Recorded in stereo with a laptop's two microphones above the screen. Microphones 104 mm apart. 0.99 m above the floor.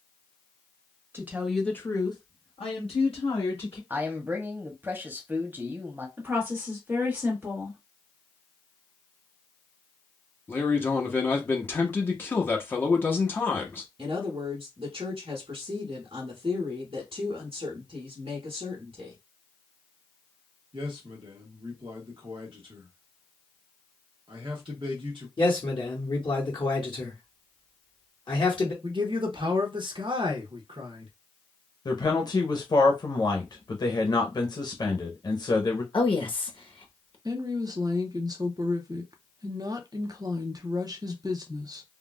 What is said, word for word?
To tell you the truth, I am too tired to... Ca- I am bringing the precious food to you, my... The process is very simple. Larry Donovan, I've been tempted to kill that fellow a dozen times. In other words, the church has proceeded on the theory that two uncertainties make a certainty. Yes, madame, replied the coadjutor. I have to beg you to... Yes, madame, replied the coadjutor. I have to... Be- we give you the power of the sky, we cried. Their penalty was far from light, but they had not been suspended, and so they were... Oh, yes. Henry was lank and soporific, and not inclined to rush his business.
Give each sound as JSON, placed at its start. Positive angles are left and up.
{"t": 1.1, "sound": "a woman speaking", "side_deg": -25, "distance_m": 0.7}
{"t": 3.9, "sound": "a man speaking", "side_deg": -20, "distance_m": 0.8}
{"t": 6.2, "sound": "a woman speaking", "side_deg": -15, "distance_m": 1.4}
{"t": 10.5, "sound": "a man speaking", "side_deg": 20, "distance_m": 0.7}
{"t": 14.0, "sound": "a woman speaking", "side_deg": -65, "distance_m": 1.4}
{"t": 20.7, "sound": "a man speaking", "side_deg": -55, "distance_m": 0.9}
{"t": 25.4, "sound": "a man speaking", "side_deg": 50, "distance_m": 1.2}
{"t": 28.8, "sound": "a man speaking", "side_deg": -55, "distance_m": 0.8}
{"t": 31.9, "sound": "a woman speaking", "side_deg": 45, "distance_m": 0.7}
{"t": 35.9, "sound": "a woman speaking", "side_deg": 60, "distance_m": 1.0}
{"t": 37.2, "sound": "a woman speaking", "side_deg": -40, "distance_m": 0.5}